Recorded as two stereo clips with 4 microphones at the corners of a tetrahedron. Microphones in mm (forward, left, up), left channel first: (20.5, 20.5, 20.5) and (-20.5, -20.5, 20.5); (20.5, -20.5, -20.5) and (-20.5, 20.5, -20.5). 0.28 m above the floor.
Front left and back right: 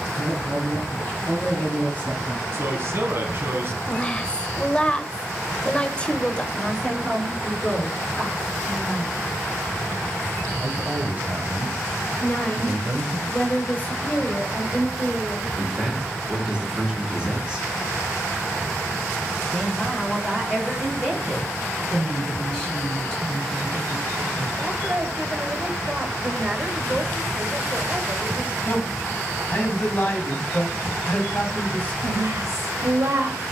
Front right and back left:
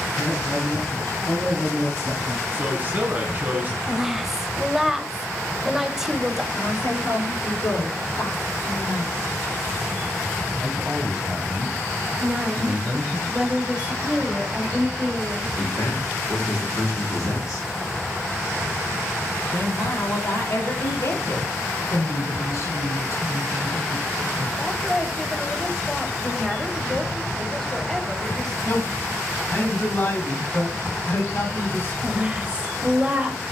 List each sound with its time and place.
0.1 s a man speaking: 20° right, 4 m
2.5 s a man speaking: 175° right, 2 m
3.9 s a woman speaking: 70° left, 0.9 m
6.5 s a woman speaking: 35° right, 5.5 m
10.6 s a man speaking: 165° right, 1.7 m
12.2 s a woman speaking: 75° left, 1.5 m
15.6 s a man speaking: 60° right, 4.5 m
19.5 s a woman speaking: 30° right, 5.5 m
24.6 s a woman speaking: 110° right, 1.5 m
28.6 s a man speaking: 5° right, 3 m
32.0 s a woman speaking: 165° right, 3.5 m